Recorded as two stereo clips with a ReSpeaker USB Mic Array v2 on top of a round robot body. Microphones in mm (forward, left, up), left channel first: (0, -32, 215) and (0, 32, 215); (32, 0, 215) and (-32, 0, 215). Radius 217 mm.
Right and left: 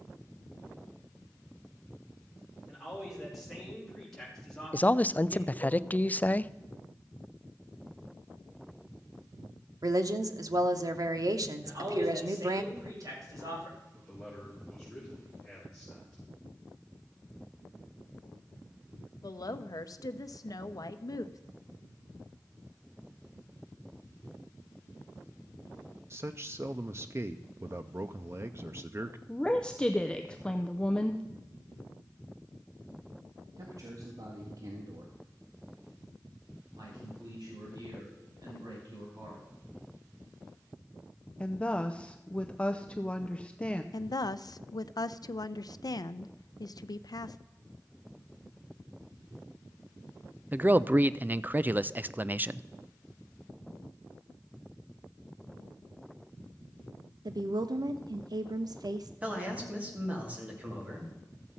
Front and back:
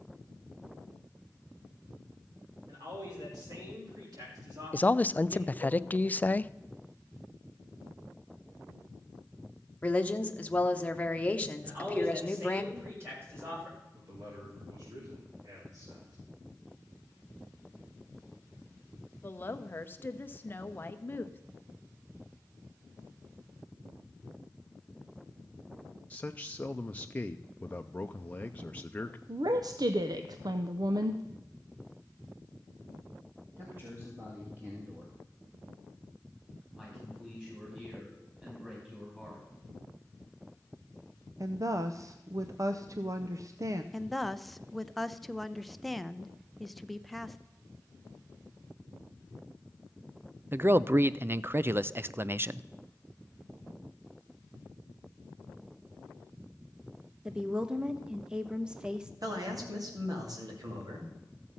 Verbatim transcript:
Is all this unsympathetic, do you say? Religions, as well as their variations, appear as new branches. But the letter was written and sent. Below her stood the snow white moose. Such seldom escape without broken legs or severe. Rats did it, exclaimed the woman. And thus, with us to understand. And thus, with us to understand is to be passed. The girl breathed an incredulous exclamation. The bewilderment in Abram's face. Shall I ask Miss Mallison to come over?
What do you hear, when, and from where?
2.7 s a man speaking: straight behind, 5.5 m; by 5.7 s 155° right, 3 m
4.7 s a man speaking: 45° right, 0.5 m
9.8 s a woman speaking: 70° left, 0.9 m
11.6 s a man speaking: 130° left, 4.5 m
13.9 s a man speaking: straight behind, 4.5 m
19.2 s a woman speaking: 60° right, 0.7 m
26.1 s a man speaking: 60° left, 0.7 m
29.3 s a woman speaking: 165° right, 0.5 m
33.6 s a man speaking: 120° left, 2 m
36.8 s a man speaking: 110° left, 6.5 m
41.4 s a woman speaking: 160° right, 0.7 m
43.9 s a woman speaking: 90° right, 0.6 m
50.5 s a man speaking: 140° left, 0.5 m
57.2 s a woman speaking: 100° left, 0.6 m
59.2 s a man speaking: 160° left, 2.5 m